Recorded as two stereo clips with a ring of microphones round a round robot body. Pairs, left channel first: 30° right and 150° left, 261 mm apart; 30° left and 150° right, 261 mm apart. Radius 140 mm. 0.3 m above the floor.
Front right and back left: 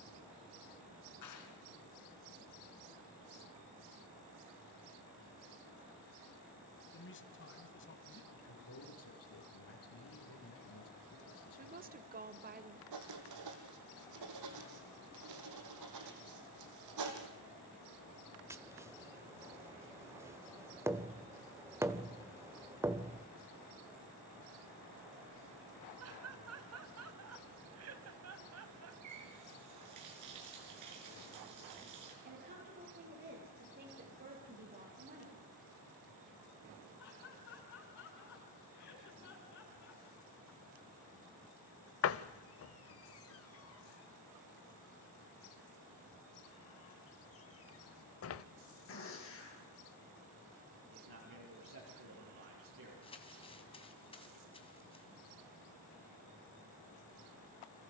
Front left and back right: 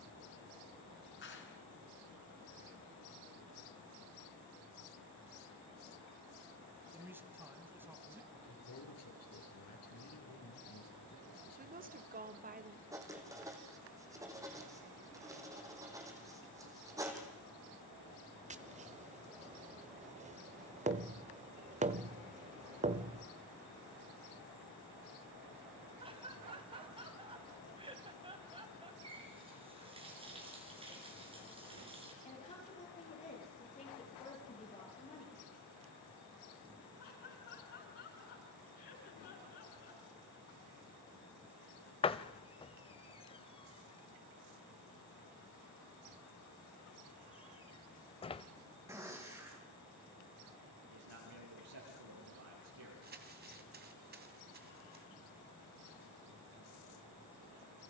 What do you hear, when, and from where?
1.2 s a clap: 15° right, 3 m
6.9 s a man speaking: 70° right, 2 m
8.3 s a man speaking: straight ahead, 6.5 m
11.6 s a woman speaking: straight behind, 1.4 m
12.9 s writing: 130° left, 3 m
18.5 s tapping: 145° right, 1.1 m
26.0 s laughter: 140° left, 2.5 m
29.0 s a running tap: 140° left, 4 m
32.2 s a woman speaking: 95° left, 8 m
37.0 s laughter: 5° right, 9.5 m
42.0 s a door slam: 35° right, 0.9 m
48.9 s a gunshot: 70° right, 4.5 m
50.9 s a man speaking: 170° right, 9.5 m
53.0 s crumpling: 100° right, 2.0 m